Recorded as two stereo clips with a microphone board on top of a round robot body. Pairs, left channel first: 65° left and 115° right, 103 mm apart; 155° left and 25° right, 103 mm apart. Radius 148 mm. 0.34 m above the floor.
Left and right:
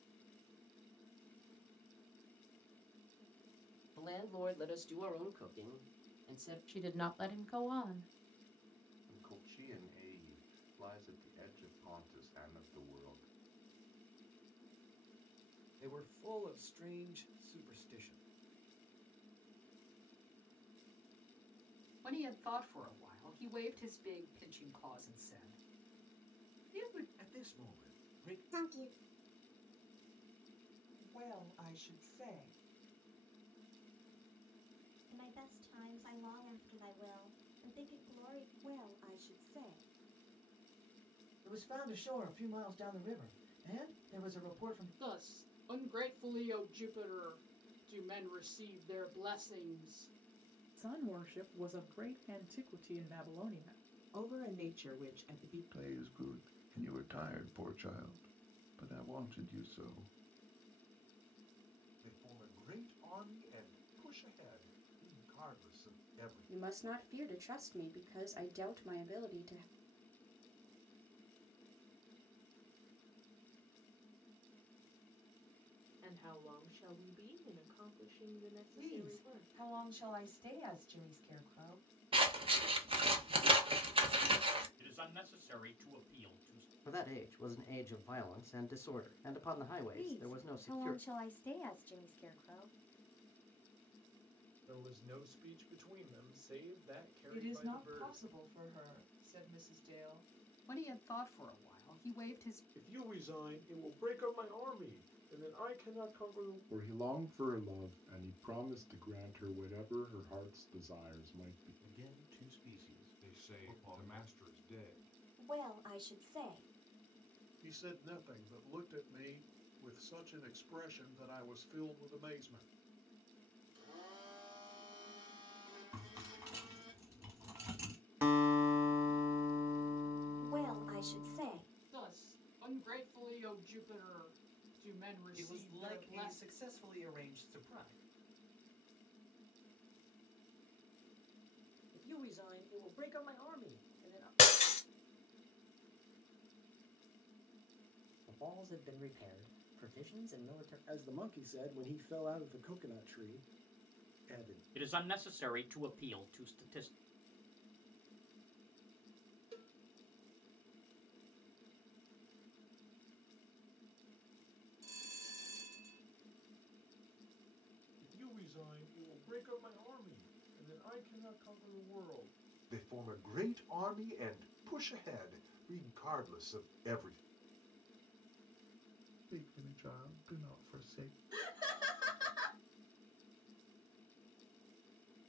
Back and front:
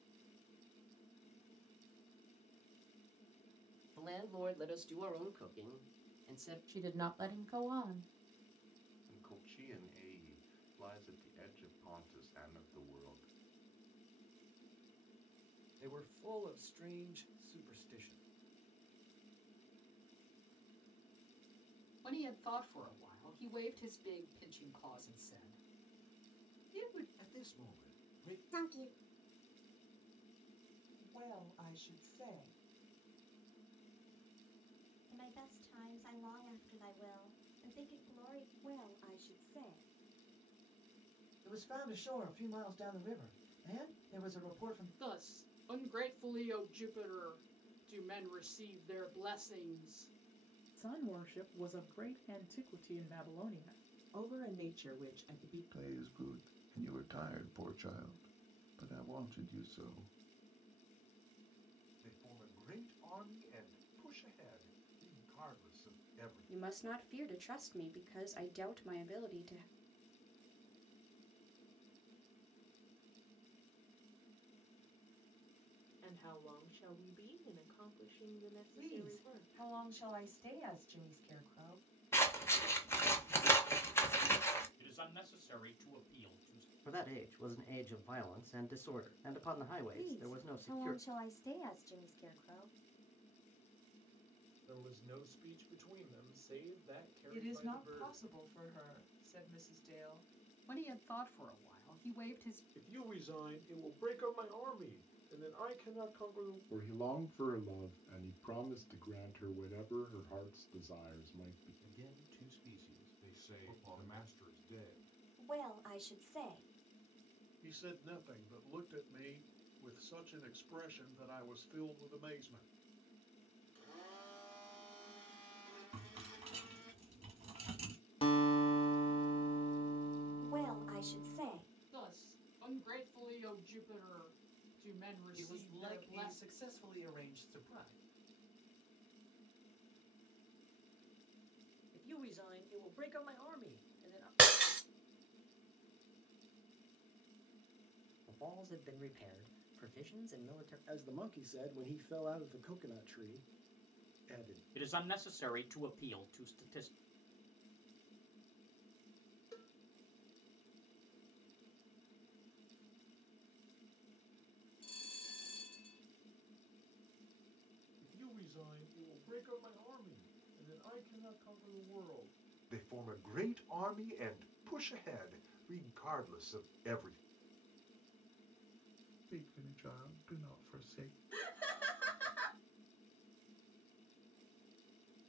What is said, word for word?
The landlord let us do our own cooking and said she did not let him go on. And Colchian Ave lies at the edge of Pontus and of the world. They were full of strange superstition. When he had thought for a while, he waved his big pinching claws and said, "It would at this moment break." Thank you. Well, I should say. In my best times, I long after thy will, and think it glory. Well, I should say. It was found ashore a few miles down the river, and there was a report from. Thus, ungratefully, O Jupiter, do men receive their blessings. Sun worship was of great antiquity in Babylonia. Over a nature which at the beginning. Play is good, and you are tired, poor child, but I wanted you so. They form a great army and push ahead, regardless of everything. You must not fear to trust me, because I doubt my ability to. And how long shall we be in accomplishing the necessary Please, work? How long shall I stay? Asked Jimmy Scarecrow. It is unnecessary to appeal to. For that age was an age of violence and disorder, and upon the highways Please, there was no security. How long shall I stay? Asked Jimmy Scarecrow. There was no speech between them, save that carried by the bird. It is not possible for her, said Missus Dale. When he had thought for a while, he waved his. If you resign, it will break up my army, and then I cannot cover. For he longed for her love, and he promised to grant her whatever her heart's desires might be. Again, two species. They say the master is dead. Well, I should say. He said nothing, but looked at me with such an expression that I was filled with amazement. Well, I should say. Thus, ungratefully, O Jupiter, do men receive. It was like a less successfully arranged surprise. If you resign, it will break up my army, and then. The walls had been repaired, provisions and military. As the monkey said when he fell out of the coconut tree, added. It is unnecessary to appeal to statistics. It will break up my army, and then I cannot conquer the world. They form a great army and push ahead, regardless of everything. Speak for me, child. Do not forsake.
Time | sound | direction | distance
4.0 | a woman speaking | 55° left | 1.0 m
6.7 | a woman speaking | 15° right | 0.9 m
9.1 | a man speaking | 130° right | 1.1 m
15.8 | a man speaking | 70° right | 1.1 m
22.0 | a woman speaking | 175° left | 1.6 m
27.2 | a man speaking | 175° left | 1.0 m
28.5 | a woman speaking | 150° right | 1.0 m
31.0 | a woman speaking | 170° left | 2.0 m
35.1 | a woman speaking | 130° right | 1.9 m
38.5 | a woman speaking | 150° right | 0.9 m
41.5 | a man speaking | 110° right | 1.6 m
45.0 | a woman speaking | 100° right | 1.2 m
50.8 | a woman speaking | 160° right | 0.8 m
54.1 | a woman speaking | 55° right | 1.4 m
55.7 | a man speaking | 50° right | 1.0 m
62.0 | a man speaking | 125° right | 1.9 m
66.5 | a woman speaking | 115° right | 1.3 m
76.0 | a woman speaking | 150° right | 1.9 m
78.8 | a woman speaking | 135° right | 2 m
82.1 | scissors | 140° right | 0.7 m
84.8 | a man speaking | 175° right | 1.7 m
86.8 | a man speaking | 105° left | 1.0 m
89.9 | a woman speaking | 130° left | 1.0 m
94.7 | a man speaking | 75° right | 1.2 m
97.3 | a woman speaking | 120° right | 1.8 m
100.7 | a woman speaking | 105° left | 0.9 m
102.8 | a man speaking | 140° right | 1.5 m
106.7 | a man speaking | 150° right | 0.9 m
111.8 | a man speaking | 70° right | 1.7 m
113.2 | a man speaking | 160° left | 1.6 m
115.4 | a woman speaking | 110° right | 1.7 m
117.6 | a man speaking | 85° right | 1.2 m
123.8 | a blender | 135° right | 2 m
125.9 | a rattle | 50° right | 0.8 m
128.2 | a guitar | straight behind | 0.8 m
130.4 | a woman speaking | 75° right | 1.5 m
131.9 | a woman speaking | 155° right | 1.8 m
135.4 | a man speaking | 170° right | 1.8 m
141.9 | a man speaking | 80° left | 1.0 m
144.4 | breaking glass | 55° left | 0.5 m
148.3 | a man speaking | 115° right | 1.1 m
150.9 | a man speaking | 80° right | 0.8 m
154.8 | a man speaking | 170° right | 0.9 m
159.5 | a cowbell | 145° right | 0.5 m
164.8 | a bell | 170° right | 0.9 m
168.0 | a man speaking | 45° right | 1.2 m
172.7 | a man speaking | 100° right | 1.2 m
179.3 | a man speaking | 125° right | 2 m
181.3 | laughter | 140° right | 1.7 m